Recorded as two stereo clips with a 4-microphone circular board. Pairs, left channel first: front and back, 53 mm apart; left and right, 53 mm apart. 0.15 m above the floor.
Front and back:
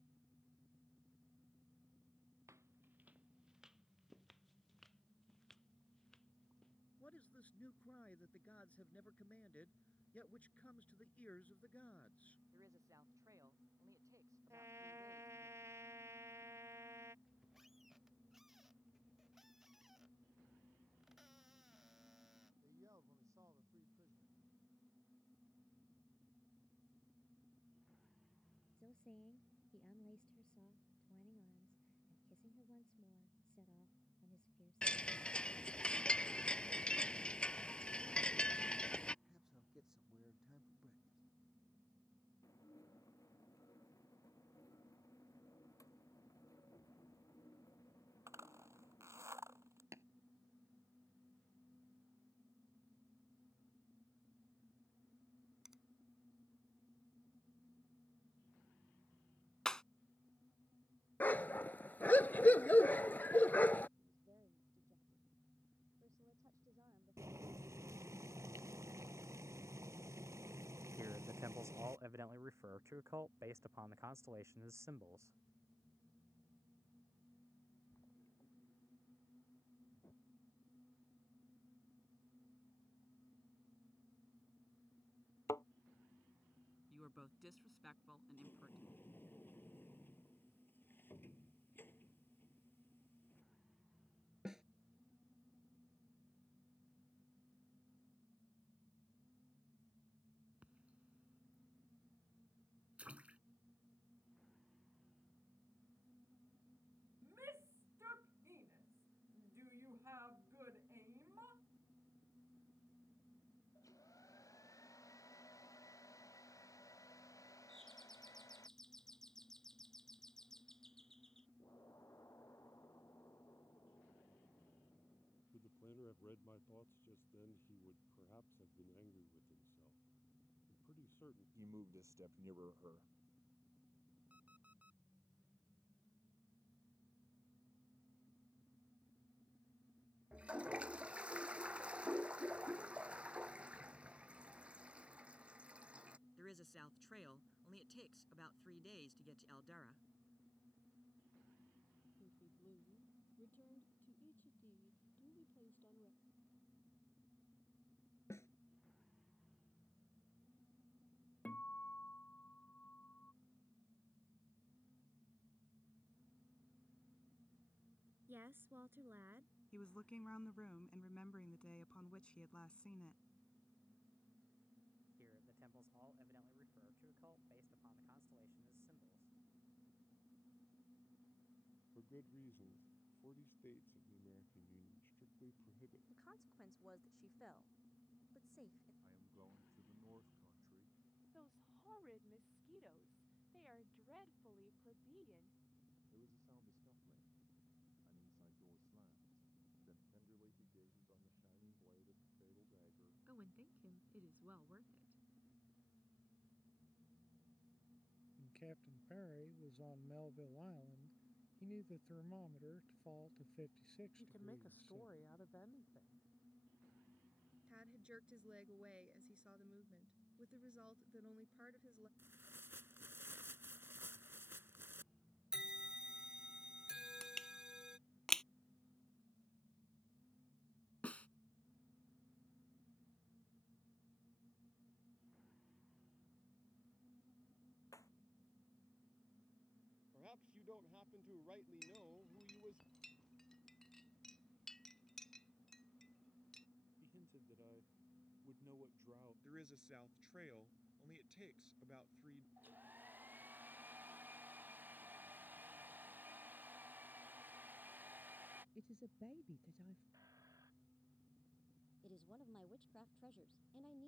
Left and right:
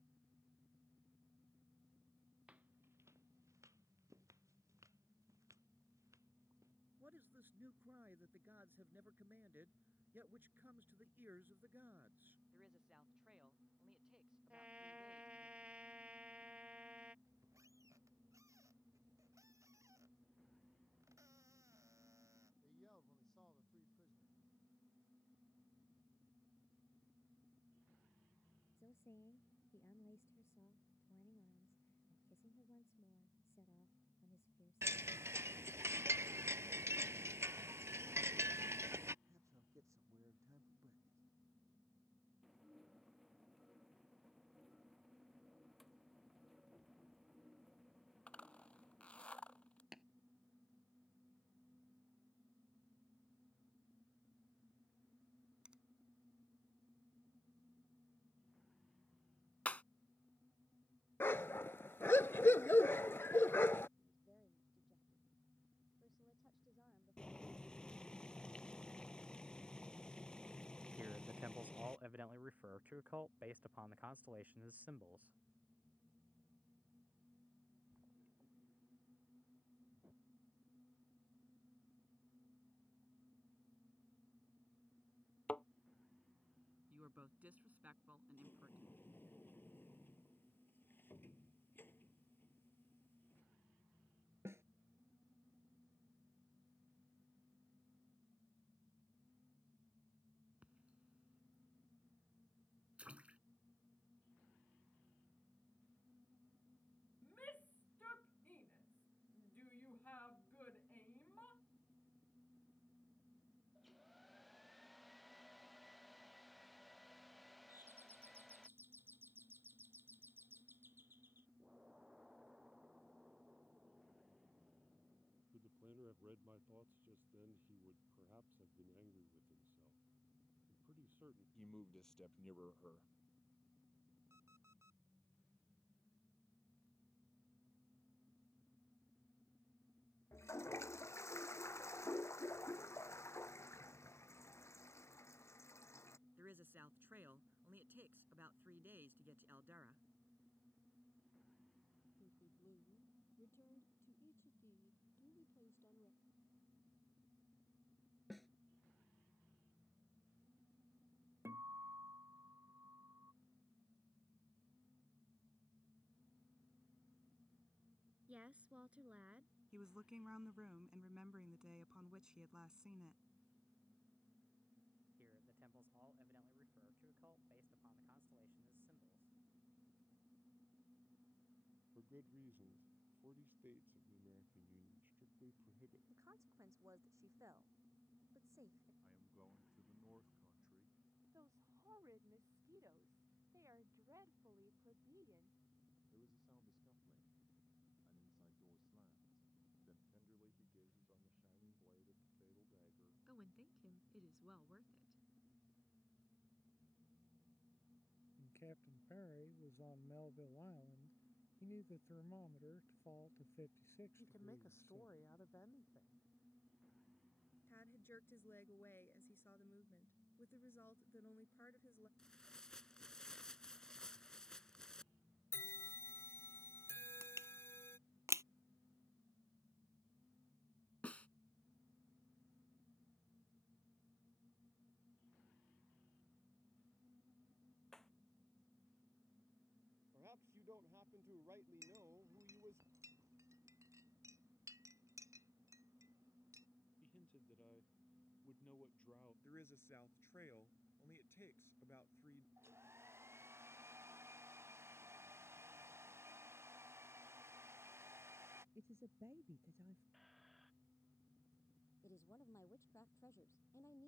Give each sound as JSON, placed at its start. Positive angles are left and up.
{"t": 2.5, "sound": "footsteps", "azimuth_deg": -155}
{"t": 7.0, "sound": "a man speaking", "azimuth_deg": -55}
{"t": 12.5, "sound": "a man speaking", "azimuth_deg": -165}
{"t": 14.5, "sound": "a trumpet", "azimuth_deg": -155}
{"t": 17.2, "sound": "a squeak", "azimuth_deg": -95}
{"t": 22.6, "sound": "a man speaking", "azimuth_deg": 170}
{"t": 28.8, "sound": "a woman speaking", "azimuth_deg": 75}
{"t": 34.8, "sound": "a chime", "azimuth_deg": -70}
{"t": 39.2, "sound": "a man speaking", "azimuth_deg": -95}
{"t": 42.4, "sound": "dishes clattering", "azimuth_deg": 0}
{"t": 48.3, "sound": "a zipper", "azimuth_deg": 155}
{"t": 49.9, "sound": "tapping", "azimuth_deg": -170}
{"t": 55.6, "sound": "a finger snap", "azimuth_deg": -115}
{"t": 59.6, "sound": "breaking glass", "azimuth_deg": 65}
{"t": 61.2, "sound": "a dog barking", "azimuth_deg": 55}
{"t": 64.0, "sound": "a woman speaking", "azimuth_deg": 180}
{"t": 67.2, "sound": "boiling", "azimuth_deg": 160}
{"t": 71.0, "sound": "a man speaking", "azimuth_deg": -150}
{"t": 77.9, "sound": "writing", "azimuth_deg": -35}
{"t": 85.5, "sound": "a thud", "azimuth_deg": 25}
{"t": 86.9, "sound": "a woman speaking", "azimuth_deg": -85}
{"t": 88.4, "sound": "a sliding door", "azimuth_deg": 45}
{"t": 94.5, "sound": "a snare drum", "azimuth_deg": -100}
{"t": 100.6, "sound": "a splash", "azimuth_deg": -135}
{"t": 107.2, "sound": "a shout", "azimuth_deg": 145}
{"t": 113.8, "sound": "a hair dryer", "azimuth_deg": 0}
{"t": 117.7, "sound": "a doorbell", "azimuth_deg": -75}
{"t": 121.6, "sound": "an explosion", "azimuth_deg": -10}
{"t": 125.5, "sound": "a man speaking", "azimuth_deg": -40}
{"t": 131.6, "sound": "a man speaking", "azimuth_deg": 170}
{"t": 134.3, "sound": "an alarm clock", "azimuth_deg": -120}
{"t": 140.3, "sound": "a toilet flushing", "azimuth_deg": 115}
{"t": 146.4, "sound": "a man speaking", "azimuth_deg": -85}
{"t": 152.2, "sound": "a woman speaking", "azimuth_deg": 55}
{"t": 158.3, "sound": "a snare drum", "azimuth_deg": 0}
{"t": 161.4, "sound": "a guitar", "azimuth_deg": -60}
{"t": 168.3, "sound": "a woman speaking", "azimuth_deg": -145}
{"t": 169.7, "sound": "a woman speaking", "azimuth_deg": -35}
{"t": 175.2, "sound": "a man speaking", "azimuth_deg": -135}
{"t": 181.9, "sound": "a man speaking", "azimuth_deg": -45}
{"t": 186.1, "sound": "a woman speaking", "azimuth_deg": -85}
{"t": 189.0, "sound": "a man speaking", "azimuth_deg": -165}
{"t": 191.3, "sound": "a woman speaking", "azimuth_deg": -90}
{"t": 196.1, "sound": "a man speaking", "azimuth_deg": -175}
{"t": 200.1, "sound": "a man speaking", "azimuth_deg": -155}
{"t": 203.3, "sound": "a woman speaking", "azimuth_deg": -170}
{"t": 208.4, "sound": "a man speaking", "azimuth_deg": 80}
{"t": 214.2, "sound": "a woman speaking", "azimuth_deg": 60}
{"t": 217.7, "sound": "a woman speaking", "azimuth_deg": 115}
{"t": 222.2, "sound": "tearing paper", "azimuth_deg": 165}
{"t": 225.5, "sound": "a bell", "azimuth_deg": 105}
{"t": 227.2, "sound": "crushing", "azimuth_deg": -80}
{"t": 231.0, "sound": "a snare drum", "azimuth_deg": 45}
{"t": 237.9, "sound": "breaking glass", "azimuth_deg": 10}
{"t": 240.1, "sound": "a man speaking", "azimuth_deg": -110}
{"t": 241.8, "sound": "a clink", "azimuth_deg": -80}
{"t": 247.0, "sound": "a man speaking", "azimuth_deg": 155}
{"t": 249.4, "sound": "a man speaking", "azimuth_deg": 105}
{"t": 252.6, "sound": "a hair dryer", "azimuth_deg": -125}
{"t": 258.8, "sound": "a man speaking", "azimuth_deg": -105}
{"t": 260.1, "sound": "a squeak", "azimuth_deg": 180}
{"t": 262.0, "sound": "a woman speaking", "azimuth_deg": 75}